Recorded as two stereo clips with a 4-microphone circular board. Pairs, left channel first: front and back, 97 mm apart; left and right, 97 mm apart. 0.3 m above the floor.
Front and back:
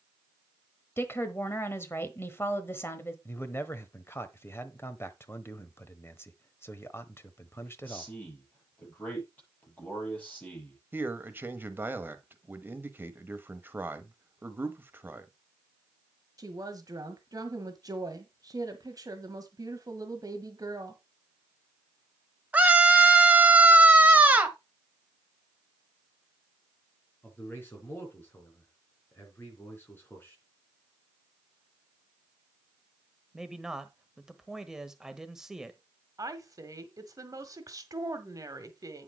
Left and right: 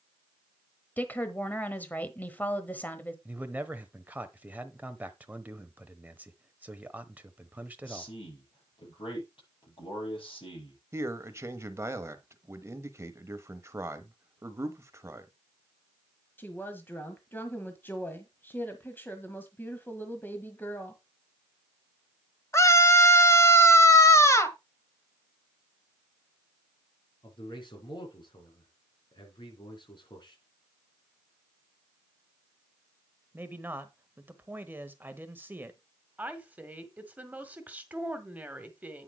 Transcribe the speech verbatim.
Dick heard Warner on his right, and he followed the sound of his... He would never have been caught if he hadn't gone back to undo him, put in Nancy, so he oughtn't to have been punished at all. Sea, the great, the glorious sea. Here, a change of dialect would indicate a different tribe or group of tribes. She was drunk, drunken with joy. She had a picture of the most beautiful little baby girl. Of the race of mortals, however, every voice was hushed. Maybe not, but the point is, I didn't see it. I say it's the most extraordinary thing.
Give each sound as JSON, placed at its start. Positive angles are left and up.
{"t": 1.0, "sound": "a woman speaking", "azimuth_deg": 35, "distance_m": 1.2}
{"t": 3.2, "sound": "a man speaking", "azimuth_deg": -30, "distance_m": 1.0}
{"t": 7.8, "sound": "a man speaking", "azimuth_deg": 70, "distance_m": 8.0}
{"t": 10.9, "sound": "a man speaking", "azimuth_deg": -130, "distance_m": 1.1}
{"t": 16.4, "sound": "a woman speaking", "azimuth_deg": 150, "distance_m": 1.4}
{"t": 22.5, "sound": "a scream", "azimuth_deg": 120, "distance_m": 1.3}
{"t": 27.2, "sound": "a man speaking", "azimuth_deg": 65, "distance_m": 4.0}
{"t": 33.3, "sound": "a man speaking", "azimuth_deg": -105, "distance_m": 1.2}
{"t": 36.2, "sound": "a woman speaking", "azimuth_deg": -155, "distance_m": 1.6}